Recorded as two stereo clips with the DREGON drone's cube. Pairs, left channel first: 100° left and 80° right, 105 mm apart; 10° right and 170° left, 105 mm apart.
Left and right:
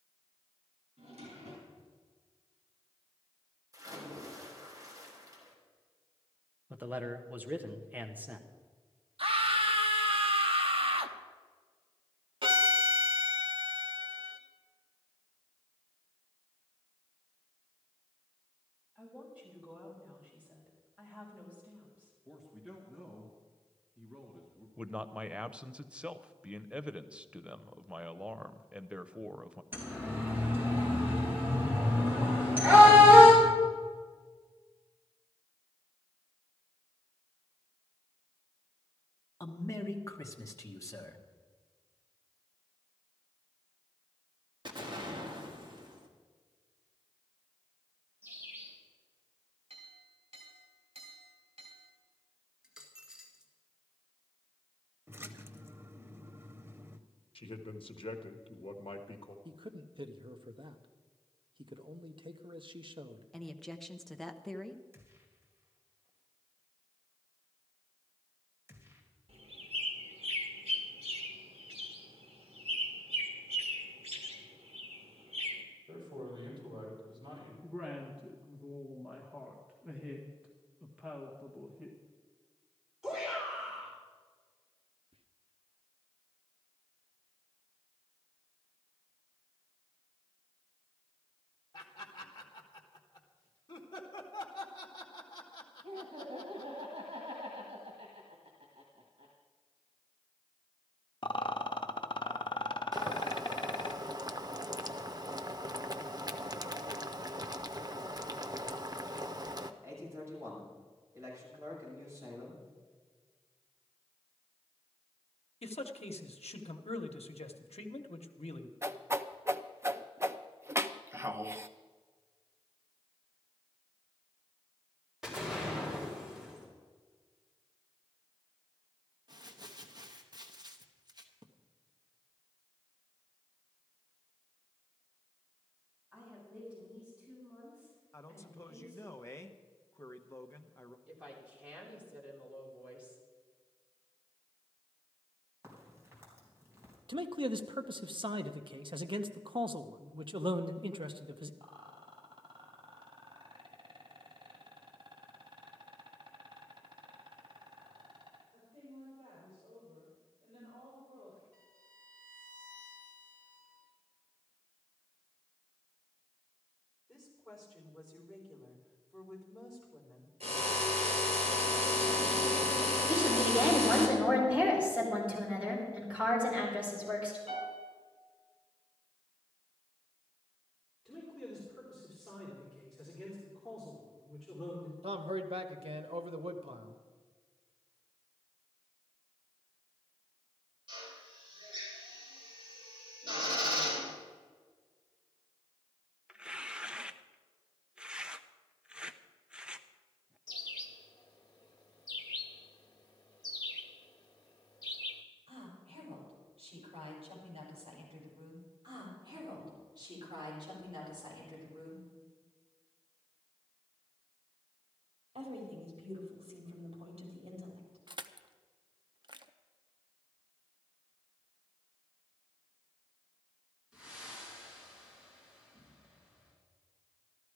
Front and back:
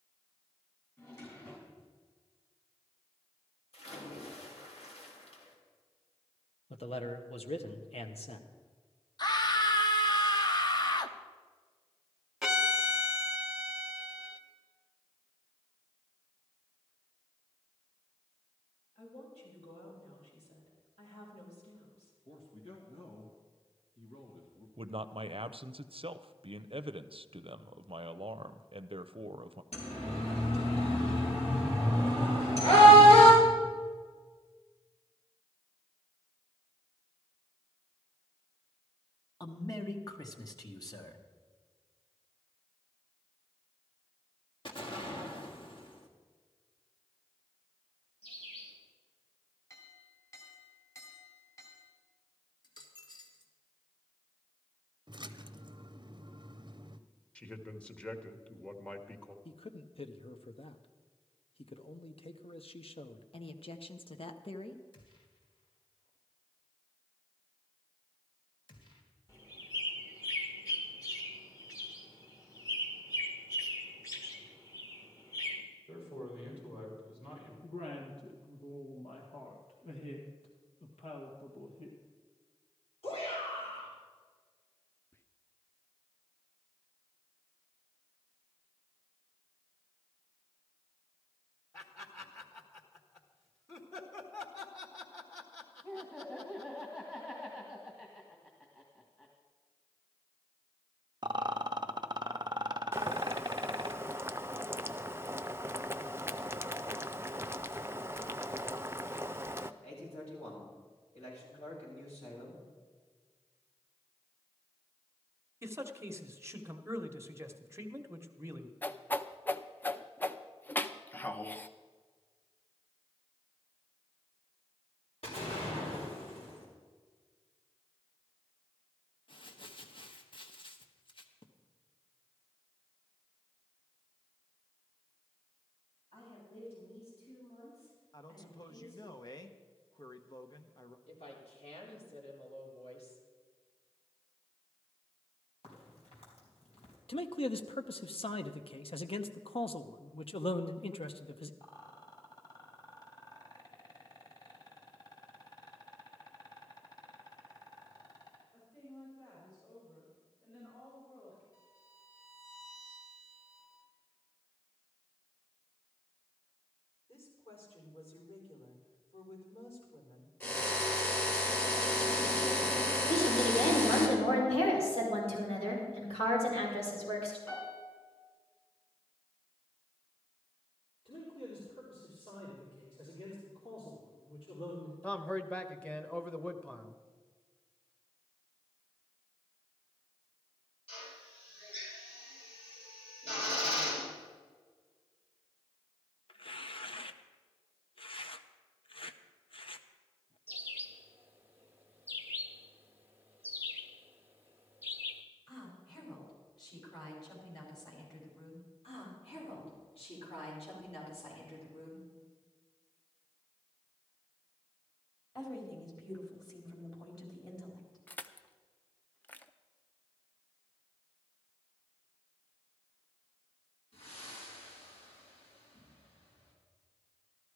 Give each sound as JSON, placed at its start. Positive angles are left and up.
{"t": 1.0, "sound": "a drawer", "azimuth_deg": -70, "distance_m": 6.5}
{"t": 3.7, "sound": "a splash", "azimuth_deg": -20, "distance_m": 3.0}
{"t": 6.7, "sound": "a man speaking", "azimuth_deg": -5, "distance_m": 1.1}
{"t": 9.2, "sound": "a scream", "azimuth_deg": -60, "distance_m": 0.9}
{"t": 12.4, "sound": "a violin", "azimuth_deg": -105, "distance_m": 1.0}
{"t": 18.9, "sound": "a woman speaking", "azimuth_deg": 0, "distance_m": 6.0}
{"t": 22.2, "sound": "a man speaking", "azimuth_deg": 10, "distance_m": 1.9}
{"t": 24.8, "sound": "a man speaking", "azimuth_deg": -155, "distance_m": 0.6}
{"t": 29.7, "sound": "a siren", "azimuth_deg": -5, "distance_m": 3.5}
{"t": 39.4, "sound": "a man speaking", "azimuth_deg": 40, "distance_m": 1.3}
{"t": 44.6, "sound": "an explosion", "azimuth_deg": -40, "distance_m": 1.4}
{"t": 48.2, "sound": "a bird", "azimuth_deg": -10, "distance_m": 5.0}
{"t": 49.7, "sound": "a clink", "azimuth_deg": -70, "distance_m": 2.5}
{"t": 52.6, "sound": "a dropped coin", "azimuth_deg": 5, "distance_m": 1.9}
{"t": 55.1, "sound": "a splash", "azimuth_deg": -140, "distance_m": 0.6}
{"t": 57.4, "sound": "a man speaking", "azimuth_deg": 70, "distance_m": 1.1}
{"t": 59.5, "sound": "a man speaking", "azimuth_deg": -35, "distance_m": 0.8}
{"t": 63.3, "sound": "a woman speaking", "azimuth_deg": 15, "distance_m": 0.9}
{"t": 64.9, "sound": "a gunshot", "azimuth_deg": -20, "distance_m": 1.6}
{"t": 69.3, "sound": "a bird", "azimuth_deg": -70, "distance_m": 1.7}
{"t": 75.9, "sound": "a man speaking", "azimuth_deg": -35, "distance_m": 6.5}
{"t": 77.6, "sound": "a woman speaking", "azimuth_deg": 5, "distance_m": 1.7}
{"t": 83.0, "sound": "a shout", "azimuth_deg": 10, "distance_m": 4.5}
{"t": 85.1, "sound": "whispering", "azimuth_deg": -80, "distance_m": 0.5}
{"t": 91.7, "sound": "laughter", "azimuth_deg": 50, "distance_m": 1.4}
{"t": 95.8, "sound": "laughter", "azimuth_deg": -85, "distance_m": 1.8}
{"t": 101.2, "sound": "a rattle", "azimuth_deg": 130, "distance_m": 0.7}
{"t": 102.9, "sound": "boiling", "azimuth_deg": -120, "distance_m": 0.5}
{"t": 109.8, "sound": "a man speaking", "azimuth_deg": -15, "distance_m": 6.5}
{"t": 115.6, "sound": "a man speaking", "azimuth_deg": 105, "distance_m": 1.0}
{"t": 118.8, "sound": "a whoosh", "azimuth_deg": -50, "distance_m": 0.5}
{"t": 125.2, "sound": "an explosion", "azimuth_deg": 10, "distance_m": 4.0}
{"t": 129.3, "sound": "crumpling", "azimuth_deg": -35, "distance_m": 1.0}
{"t": 136.1, "sound": "a woman speaking", "azimuth_deg": 0, "distance_m": 8.0}
{"t": 138.1, "sound": "a man speaking", "azimuth_deg": 40, "distance_m": 1.0}
{"t": 141.1, "sound": "a woman speaking", "azimuth_deg": 0, "distance_m": 4.0}
{"t": 145.6, "sound": "a crack", "azimuth_deg": -10, "distance_m": 4.0}
{"t": 147.1, "sound": "a man speaking", "azimuth_deg": -35, "distance_m": 0.8}
{"t": 151.6, "sound": "a rattle", "azimuth_deg": -55, "distance_m": 2.0}
{"t": 158.5, "sound": "a woman speaking", "azimuth_deg": -60, "distance_m": 5.5}
{"t": 161.5, "sound": "a violin", "azimuth_deg": 30, "distance_m": 1.5}
{"t": 167.1, "sound": "a woman speaking", "azimuth_deg": 15, "distance_m": 4.5}
{"t": 170.4, "sound": "a drill", "azimuth_deg": -80, "distance_m": 3.5}
{"t": 173.1, "sound": "a woman speaking", "azimuth_deg": 0, "distance_m": 5.5}
{"t": 177.5, "sound": "a piano", "azimuth_deg": -70, "distance_m": 5.5}
{"t": 181.1, "sound": "a man speaking", "azimuth_deg": 15, "distance_m": 3.5}
{"t": 185.0, "sound": "a man speaking", "azimuth_deg": -90, "distance_m": 1.1}
{"t": 190.9, "sound": "a drill", "azimuth_deg": -35, "distance_m": 6.0}
{"t": 196.3, "sound": "tearing paper", "azimuth_deg": 5, "distance_m": 0.6}
{"t": 200.5, "sound": "a bird", "azimuth_deg": 115, "distance_m": 1.2}
{"t": 205.5, "sound": "a woman speaking", "azimuth_deg": -60, "distance_m": 6.0}
{"t": 208.8, "sound": "a woman speaking", "azimuth_deg": -30, "distance_m": 4.5}
{"t": 215.3, "sound": "a woman speaking", "azimuth_deg": -65, "distance_m": 4.0}
{"t": 218.1, "sound": "crushing", "azimuth_deg": -75, "distance_m": 0.5}
{"t": 223.9, "sound": "breathing", "azimuth_deg": 5, "distance_m": 5.0}